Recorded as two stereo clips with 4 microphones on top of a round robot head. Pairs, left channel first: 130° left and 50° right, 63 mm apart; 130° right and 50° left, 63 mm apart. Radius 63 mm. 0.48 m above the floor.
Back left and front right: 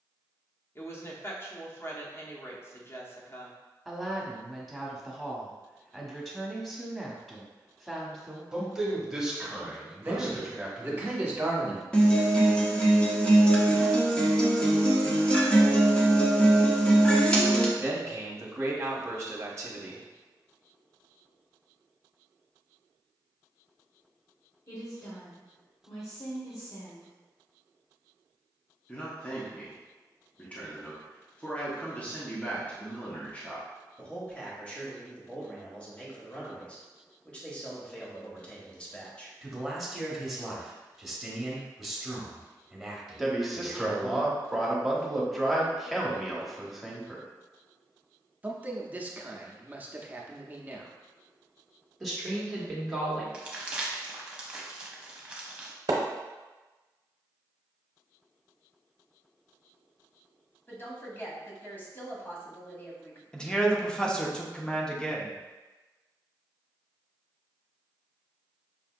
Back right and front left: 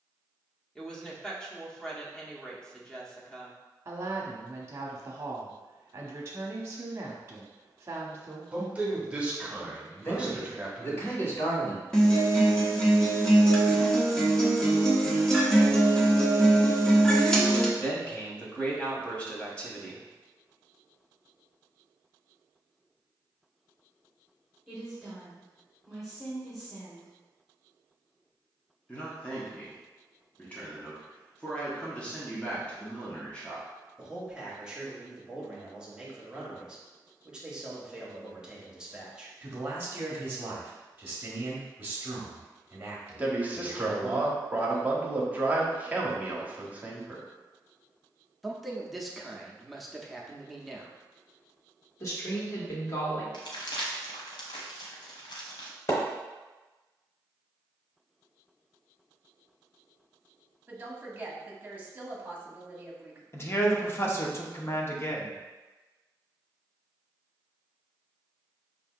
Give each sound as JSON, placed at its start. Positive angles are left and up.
{"t": 0.8, "sound": "a woman speaking", "azimuth_deg": 155, "distance_m": 1.1}
{"t": 3.9, "sound": "a woman speaking", "azimuth_deg": 35, "distance_m": 1.0}
{"t": 8.5, "sound": "a man speaking", "azimuth_deg": 20, "distance_m": 1.3}
{"t": 10.0, "sound": "a man speaking", "azimuth_deg": -95, "distance_m": 1.6}
{"t": 11.9, "sound": "a guitar", "azimuth_deg": 170, "distance_m": 1.1}
{"t": 17.8, "sound": "a man speaking", "azimuth_deg": -70, "distance_m": 1.1}
{"t": 24.7, "sound": "a woman speaking", "azimuth_deg": 135, "distance_m": 1.3}
{"t": 28.9, "sound": "a man speaking", "azimuth_deg": 180, "distance_m": 1.0}
{"t": 34.0, "sound": "a man speaking", "azimuth_deg": 100, "distance_m": 1.2}
{"t": 39.4, "sound": "a man speaking", "azimuth_deg": 25, "distance_m": 1.1}
{"t": 43.2, "sound": "a man speaking", "azimuth_deg": 40, "distance_m": 1.0}
{"t": 48.4, "sound": "a man speaking", "azimuth_deg": -40, "distance_m": 0.7}
{"t": 52.0, "sound": "a woman speaking", "azimuth_deg": -140, "distance_m": 1.6}
{"t": 53.3, "sound": "crumpling", "azimuth_deg": -125, "distance_m": 0.7}
{"t": 55.9, "sound": "a splash", "azimuth_deg": -80, "distance_m": 0.8}
{"t": 60.7, "sound": "a woman speaking", "azimuth_deg": 95, "distance_m": 1.1}
{"t": 63.3, "sound": "a man speaking", "azimuth_deg": -155, "distance_m": 0.9}